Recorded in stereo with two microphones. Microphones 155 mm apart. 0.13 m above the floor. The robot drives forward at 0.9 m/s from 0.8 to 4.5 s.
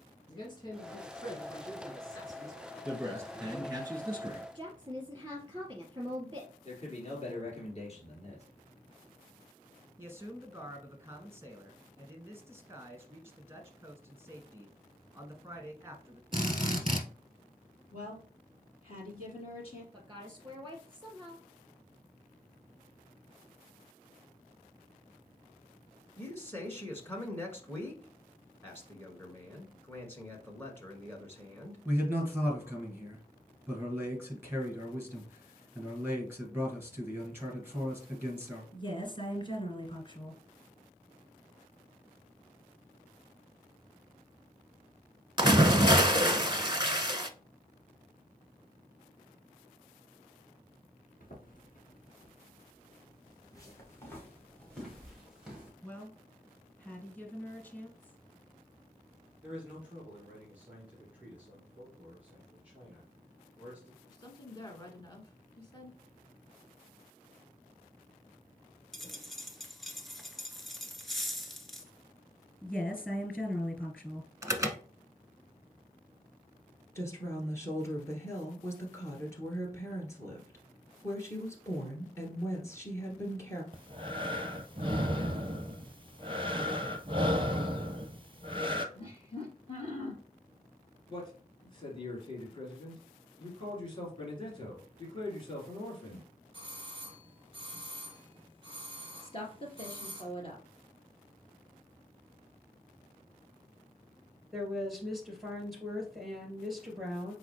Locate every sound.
0.3 s a man speaking: 30° left (ahead or behind), 1.4 m; by 2.6 s 20° left (ahead or behind), 1.9 m
2.9 s a man speaking: 10° right (ahead or behind), 2 m; by 4.5 s 15° right (ahead or behind), 1.1 m
4.5 s a woman speaking: 30° right (ahead or behind), 2.5 m
6.7 s a man speaking: 45° left (ahead or behind), 2 m
10.0 s a man speaking: 15° right (ahead or behind), 1.3 m
16.3 s a drill: 35° right (ahead or behind), 1.2 m
17.9 s a woman speaking: 40° left (ahead or behind), 3 m
19.9 s a woman speaking: 30° right (ahead or behind), 2 m
26.2 s a man speaking: 15° left (ahead or behind), 1.2 m
31.9 s a man speaking: 15° right (ahead or behind), 1.8 m
38.7 s a woman speaking: 35° left (ahead or behind), 1.6 m
45.4 s a splash: 30° right (ahead or behind), 0.5 m
51.2 s footsteps: 60° left (ahead or behind), 3 m; by 55.7 s 5° right (ahead or behind), 3.5 m
55.8 s a woman speaking: 10° left (ahead or behind), 1.4 m
59.4 s a man speaking: 10° right (ahead or behind), 2.5 m
64.1 s a woman speaking: 30° left (ahead or behind), 1.1 m
68.9 s a dropped coin: centre (ahead or behind), 0.7 m
72.6 s a woman speaking: 5° left (ahead or behind), 1.4 m
74.4 s an alarm: 20° right (ahead or behind), 0.8 m
77.0 s a woman speaking: 20° left (ahead or behind), 1.7 m
83.7 s breathing: 35° right (ahead or behind), 0.7 m
89.0 s laughter: 40° left (ahead or behind), 2.5 m
91.1 s a man speaking: 35° left (ahead or behind), 2 m
96.5 s a doorbell: 40° left (ahead or behind), 2.5 m
99.2 s a woman speaking: 35° left (ahead or behind), 1.9 m
104.5 s a woman speaking: centre (ahead or behind), 2.5 m